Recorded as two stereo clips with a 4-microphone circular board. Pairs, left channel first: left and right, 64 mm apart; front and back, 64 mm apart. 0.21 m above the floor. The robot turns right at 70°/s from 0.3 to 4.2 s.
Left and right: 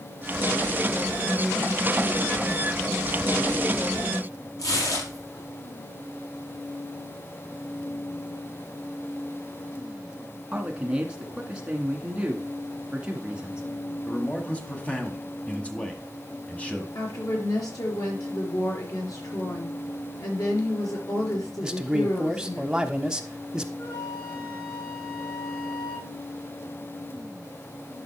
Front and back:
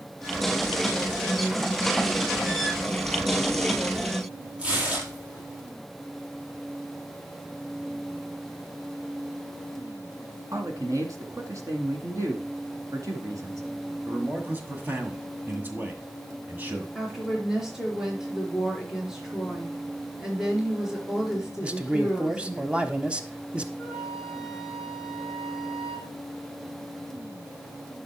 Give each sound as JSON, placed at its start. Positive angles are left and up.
{"t": 4.6, "sound": "tearing paper", "azimuth_deg": 110, "distance_m": 5.0}
{"t": 10.5, "sound": "a man speaking", "azimuth_deg": -160, "distance_m": 1.9}
{"t": 14.1, "sound": "a man speaking", "azimuth_deg": 145, "distance_m": 1.7}
{"t": 16.9, "sound": "a woman speaking", "azimuth_deg": 100, "distance_m": 4.0}
{"t": 21.6, "sound": "a man speaking", "azimuth_deg": -145, "distance_m": 1.0}
{"t": 23.8, "sound": "a flute", "azimuth_deg": 100, "distance_m": 8.5}